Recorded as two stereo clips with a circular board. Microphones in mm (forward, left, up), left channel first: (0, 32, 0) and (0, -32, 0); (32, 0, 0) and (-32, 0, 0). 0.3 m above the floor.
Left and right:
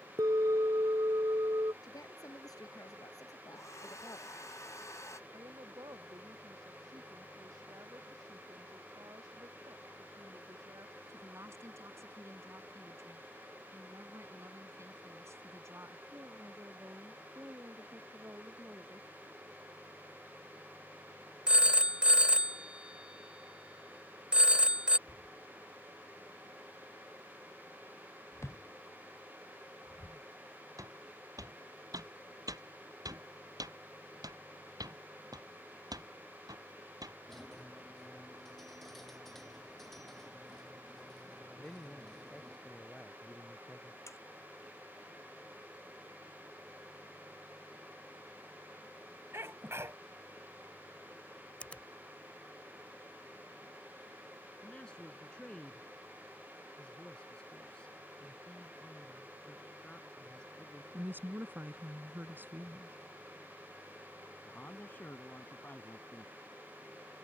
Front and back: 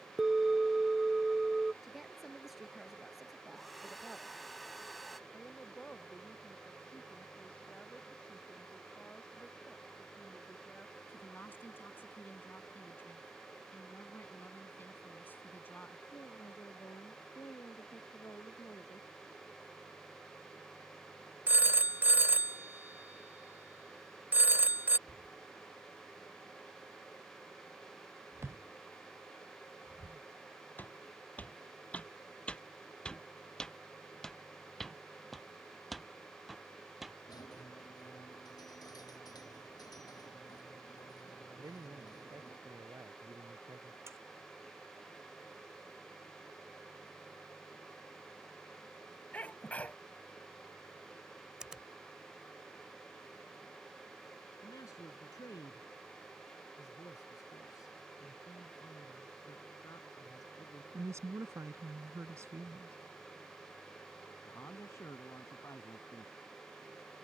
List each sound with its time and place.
0.2 s a bell: 95° right
1.8 s a woman speaking: 90° left
3.5 s a hair dryer: 90° left
5.3 s a woman speaking: 75° right
11.1 s a woman speaking: 55° right
16.1 s a woman speaking: 40° right
21.5 s a phone ringing: 150° right
25.1 s a thud: 130° left
30.8 s footsteps: 65° right; by 37.1 s 95° right
37.2 s a squeak: 5° left
41.6 s a man speaking: 160° left
44.1 s sawing: 130° left
49.3 s a sneeze: 60° right
51.6 s a finger snap: 120° left
54.6 s a man speaking: 15° left
60.9 s a woman speaking: 145° right
64.5 s a man speaking: 35° left